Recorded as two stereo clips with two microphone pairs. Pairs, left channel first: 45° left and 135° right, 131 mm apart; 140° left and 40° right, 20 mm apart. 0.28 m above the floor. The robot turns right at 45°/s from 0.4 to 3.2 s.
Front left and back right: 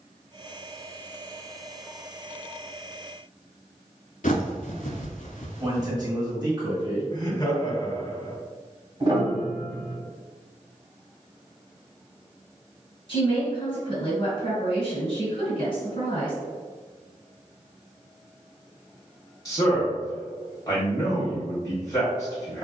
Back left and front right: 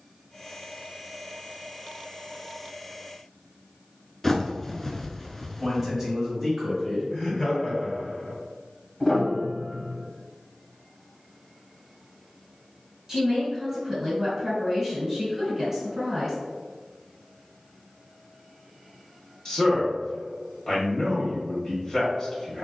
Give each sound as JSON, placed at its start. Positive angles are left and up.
{"t": 4.2, "sound": "a bird", "azimuth_deg": 60, "distance_m": 0.6}
{"t": 5.6, "sound": "a man speaking", "azimuth_deg": -100, "distance_m": 1.9}
{"t": 7.1, "sound": "laughter", "azimuth_deg": 85, "distance_m": 1.5}
{"t": 9.0, "sound": "a piano", "azimuth_deg": -165, "distance_m": 1.4}
{"t": 13.1, "sound": "a woman speaking", "azimuth_deg": 15, "distance_m": 2.0}
{"t": 19.4, "sound": "a man speaking", "azimuth_deg": 75, "distance_m": 1.0}